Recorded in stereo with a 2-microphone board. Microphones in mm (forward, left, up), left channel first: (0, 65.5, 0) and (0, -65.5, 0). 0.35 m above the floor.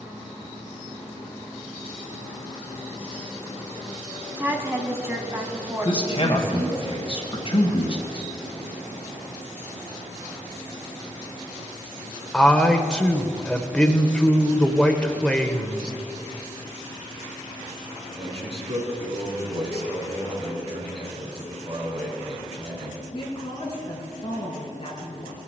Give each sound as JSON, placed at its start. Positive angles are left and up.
{"t": 4.4, "sound": "a woman speaking", "side_deg": -15, "distance_m": 2.5}
{"t": 5.8, "sound": "a man speaking", "side_deg": 45, "distance_m": 1.6}
{"t": 12.3, "sound": "a man speaking", "side_deg": 5, "distance_m": 1.0}
{"t": 18.1, "sound": "a man speaking", "side_deg": -45, "distance_m": 4.0}
{"t": 23.1, "sound": "a woman speaking", "side_deg": 40, "distance_m": 4.5}